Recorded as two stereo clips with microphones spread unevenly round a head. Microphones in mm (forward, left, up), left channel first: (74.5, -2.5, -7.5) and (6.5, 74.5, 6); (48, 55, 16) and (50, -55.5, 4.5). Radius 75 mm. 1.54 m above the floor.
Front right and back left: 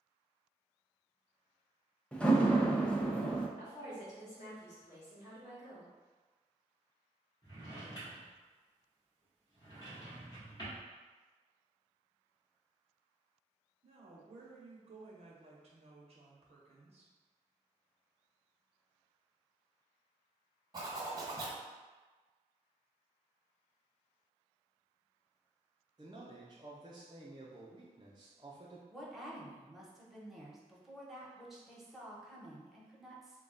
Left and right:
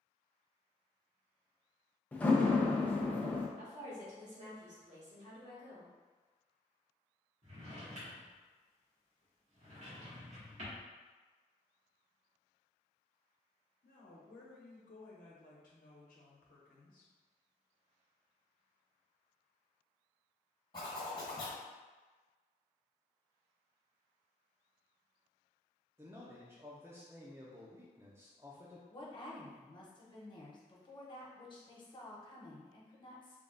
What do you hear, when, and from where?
2.1 s a door slam: 35° left, 0.6 m
3.6 s a woman speaking: 75° right, 1.7 m
7.4 s a drawer: 105° right, 1.4 m
13.8 s a woman speaking: 110° left, 1.0 m
20.7 s a zipper: 125° left, 1.8 m
26.0 s a man speaking: 165° right, 0.6 m
28.9 s a woman speaking: 45° left, 1.2 m